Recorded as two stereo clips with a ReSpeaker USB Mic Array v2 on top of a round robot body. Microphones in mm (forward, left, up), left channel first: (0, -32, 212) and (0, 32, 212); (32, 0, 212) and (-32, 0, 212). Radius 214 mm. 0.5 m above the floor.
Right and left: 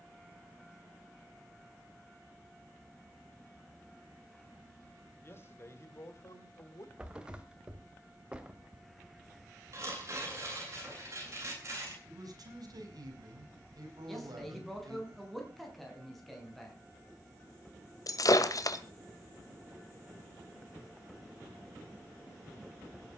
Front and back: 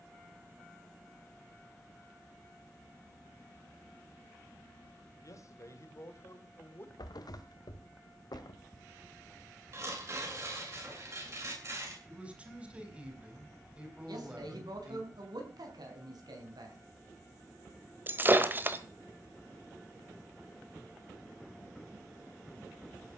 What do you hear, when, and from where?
5.2 s a man speaking: 35° right, 3 m; by 6.9 s 60° right, 3 m
7.0 s a thud: 15° left, 1.7 m
9.7 s tearing paper: 135° left, 9 m
12.1 s a man speaking: 110° left, 5 m
14.1 s a man speaking: 175° right, 5.5 m
18.1 s breaking glass: 120° right, 1.5 m